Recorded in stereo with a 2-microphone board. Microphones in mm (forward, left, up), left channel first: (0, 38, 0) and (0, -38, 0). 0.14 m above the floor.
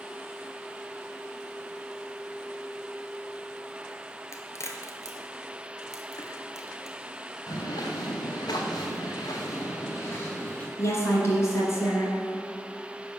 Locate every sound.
4.3 s a crack: 45° left (ahead or behind), 0.7 m
7.5 s footsteps: 65° left (ahead or behind), 1.6 m; by 10.7 s 25° left (ahead or behind), 1.9 m
10.8 s a woman speaking: 40° left (ahead or behind), 1.9 m